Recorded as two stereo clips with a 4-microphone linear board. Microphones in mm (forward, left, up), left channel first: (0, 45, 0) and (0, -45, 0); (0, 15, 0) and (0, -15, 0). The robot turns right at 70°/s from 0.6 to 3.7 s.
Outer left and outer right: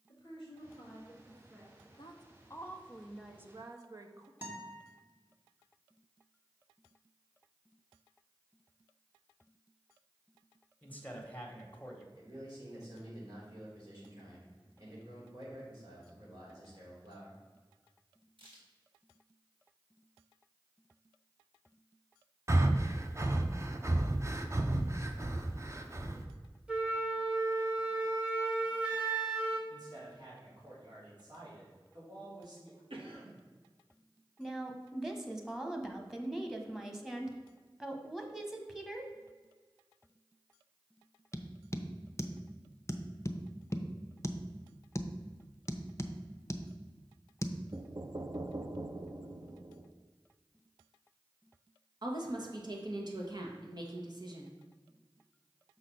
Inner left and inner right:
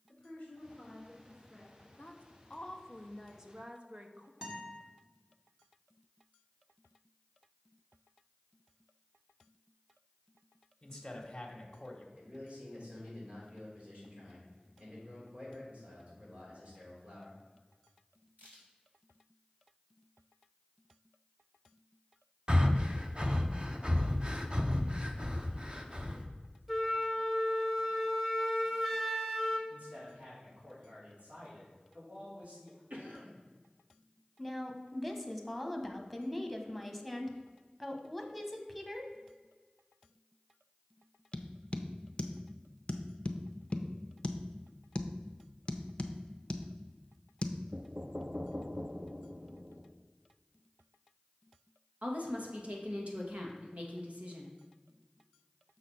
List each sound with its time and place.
0.1 s a woman speaking: 100° left, 1.9 m; by 1.9 s 170° right, 1.9 m
2.0 s a woman speaking: 105° left, 0.8 m; by 4.3 s 135° right, 0.8 m
4.4 s a guitar: 20° right (ahead or behind), 1.3 m
10.8 s a man speaking: 15° left (ahead or behind), 1.2 m
12.2 s a man speaking: 50° right (ahead or behind), 3.5 m
18.4 s a crack: 75° right (ahead or behind), 3 m
22.5 s breathing: 35° right (ahead or behind), 0.6 m
26.7 s a flute: 10° right (ahead or behind), 1.0 m
29.7 s a man speaking: 50° right (ahead or behind), 2.5 m
32.9 s a cough: 75° right (ahead or behind), 1.7 m
34.4 s a woman speaking: 5° right (ahead or behind), 1.1 m
41.3 s tapping: 30° left (ahead or behind), 0.6 m
47.7 s knocking: 50° right (ahead or behind), 0.6 m
52.0 s a woman speaking: 50° right (ahead or behind), 1.5 m